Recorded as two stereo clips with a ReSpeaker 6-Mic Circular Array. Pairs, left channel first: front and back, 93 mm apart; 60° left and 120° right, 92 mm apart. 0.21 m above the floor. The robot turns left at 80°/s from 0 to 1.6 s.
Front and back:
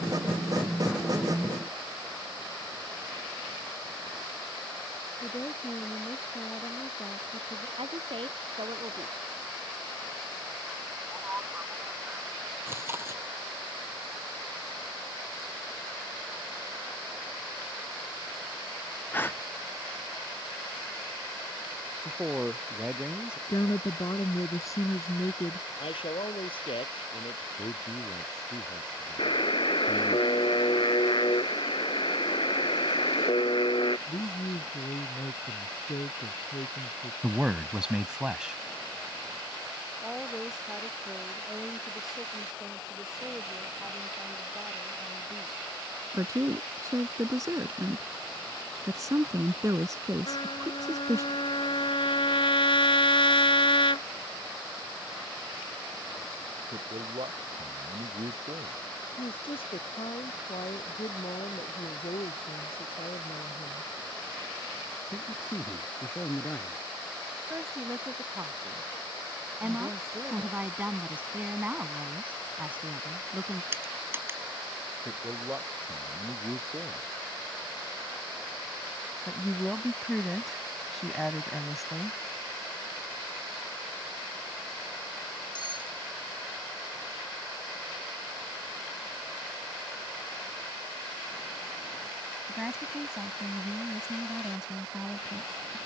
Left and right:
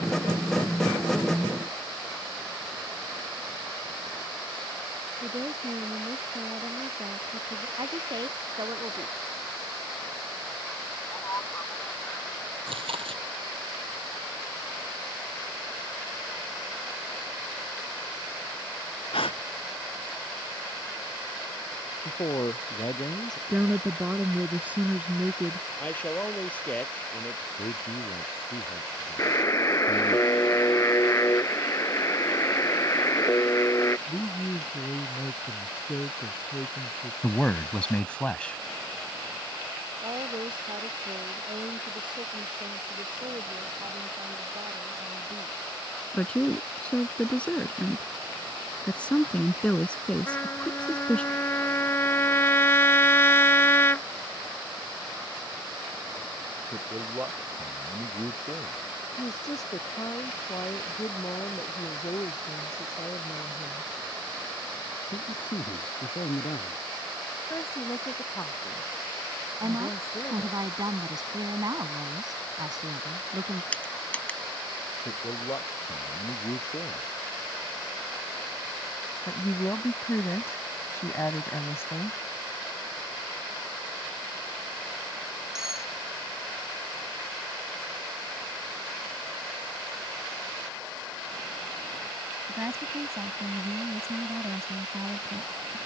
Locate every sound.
5.2 s a woman speaking: 65° right
7.8 s a woman speaking: 160° right
11.1 s a man speaking: 110° left
12.7 s chewing: 120° right
19.1 s a gasp: 65° left
22.1 s a man speaking: 100° left
23.5 s a woman speaking: 50° right
25.8 s a man speaking: 10° right
27.6 s a man speaking: 50° left
29.2 s a buzzer: 10° left
34.1 s a man speaking: straight ahead
37.2 s a man speaking: 115° left
40.0 s a woman speaking: 95° right
46.1 s a woman speaking: 135° left
50.3 s a trumpet: 5° right
56.7 s a man speaking: 170° left
59.2 s a woman speaking: 15° left
65.1 s a man speaking: 65° left
67.5 s a woman speaking: 115° left
69.6 s a woman speaking: 115° right
73.7 s crushing: 125° left
75.0 s a man speaking: 105° left
79.3 s a woman speaking: 85° left
85.5 s cutlery clinking: 35° right
92.5 s a woman speaking: 105° right